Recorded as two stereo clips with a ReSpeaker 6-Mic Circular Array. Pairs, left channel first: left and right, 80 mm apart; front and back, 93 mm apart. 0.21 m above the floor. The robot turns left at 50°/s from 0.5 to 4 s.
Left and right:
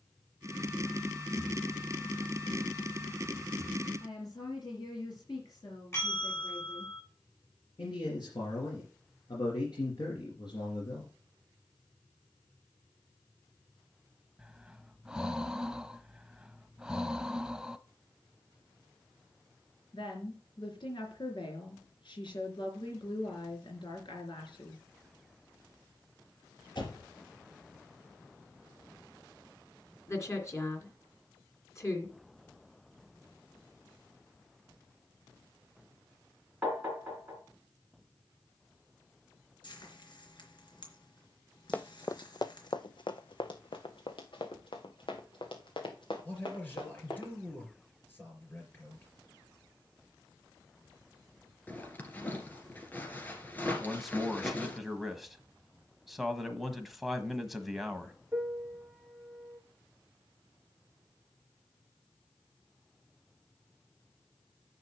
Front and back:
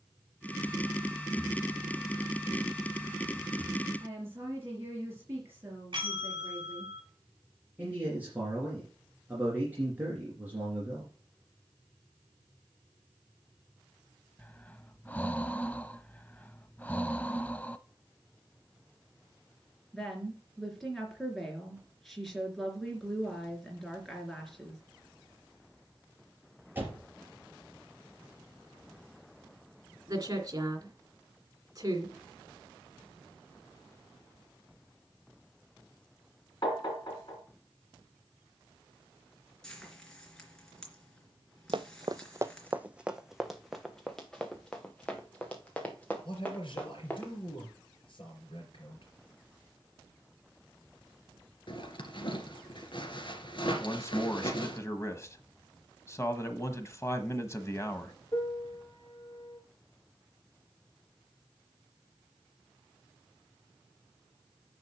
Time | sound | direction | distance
4.0 | a woman speaking | 120° left | 3.5 m
5.9 | a bell | 145° left | 4 m
7.8 | a man speaking | 110° left | 3.5 m
14.4 | breathing | 30° right | 0.6 m
19.9 | a woman speaking | 90° left | 3.5 m
26.8 | a door slam | 115° left | 3 m
30.1 | a woman speaking | 140° left | 2.5 m
36.6 | tapping | 25° right | 3 m
39.6 | frying | 85° left | 3 m
41.7 | running footsteps | 160° left | 0.6 m
46.2 | a man speaking | 20° left | 3.5 m
51.7 | a zipper | 20° left | 2 m
53.8 | a man speaking | 5° right | 1.3 m
58.3 | a piano | 20° right | 2.5 m